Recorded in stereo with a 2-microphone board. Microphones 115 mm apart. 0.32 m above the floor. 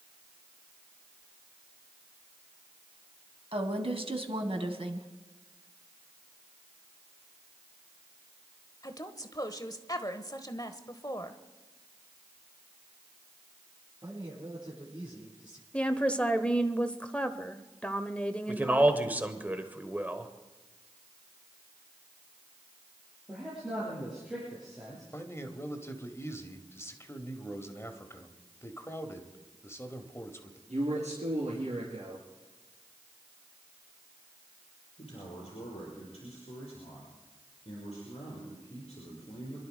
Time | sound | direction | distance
3.5 | a woman speaking | 55° right (ahead or behind) | 2 m
8.8 | a woman speaking | 35° left (ahead or behind) | 1.2 m
14.0 | a man speaking | 40° right (ahead or behind) | 7.5 m
15.7 | a woman speaking | 10° left (ahead or behind) | 0.8 m
18.5 | a man speaking | 15° right (ahead or behind) | 1.2 m
23.3 | a man speaking | 5° right (ahead or behind) | 6.5 m
25.1 | a man speaking | 25° left (ahead or behind) | 1.5 m
30.7 | a man speaking | 75° right (ahead or behind) | 5 m
35.0 | a man speaking | 55° left (ahead or behind) | 6 m